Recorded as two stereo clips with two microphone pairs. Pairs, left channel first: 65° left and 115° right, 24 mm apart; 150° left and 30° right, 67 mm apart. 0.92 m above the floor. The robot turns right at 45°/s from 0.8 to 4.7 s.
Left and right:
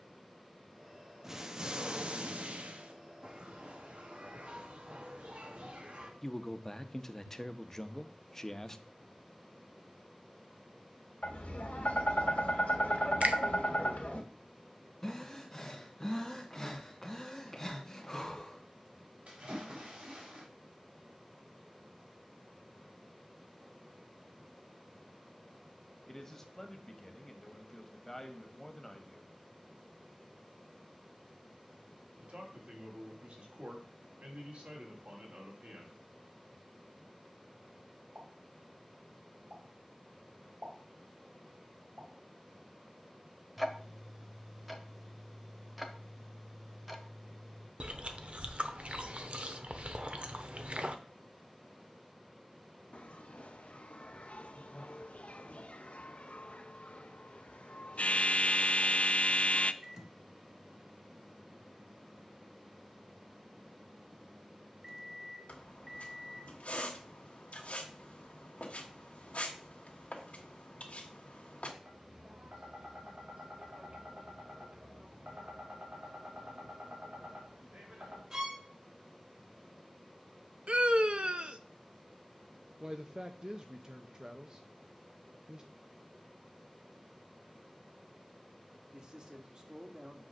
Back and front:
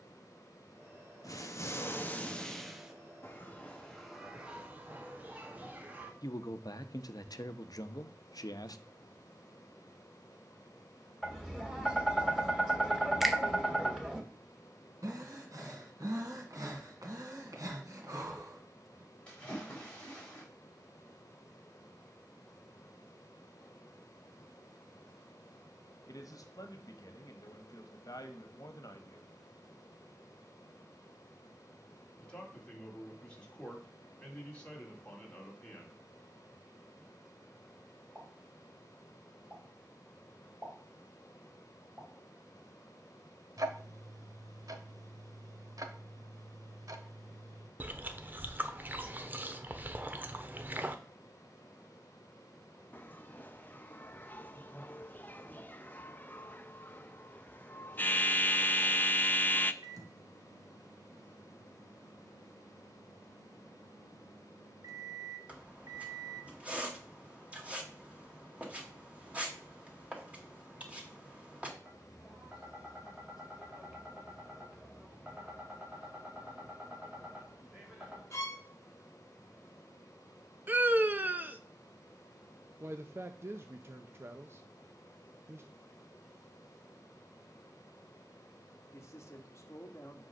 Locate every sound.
1.2 s an explosion: 175° left, 1.0 m; by 3.0 s 105° right, 1.0 m
3.2 s a bell: 155° right, 1.2 m; by 6.1 s 90° right, 1.2 m
6.2 s a man speaking: 140° left, 0.7 m
11.2 s tapping: 55° left, 1.8 m
13.2 s a finger snap: 115° right, 0.7 m
15.0 s breathing: 5° right, 2 m
19.3 s a splash: 135° right, 3.5 m
26.1 s a man speaking: 140° left, 1.1 m
32.2 s a man speaking: 135° right, 2.5 m
38.1 s a pop: 100° right, 3 m
43.6 s ticking: 25° right, 1.1 m
47.8 s chewing: 85° right, 0.8 m
52.9 s a bell: 90° left, 0.5 m
59.8 s a microwave: 40° right, 1.0 m
65.5 s a squeak: 40° left, 1.9 m
71.8 s tapping: 105° right, 2.5 m
78.3 s a violin: 165° right, 1.3 m
80.7 s a scream: 85° right, 0.8 m
82.8 s a man speaking: 60° right, 0.6 m
88.9 s a man speaking: 165° right, 1.4 m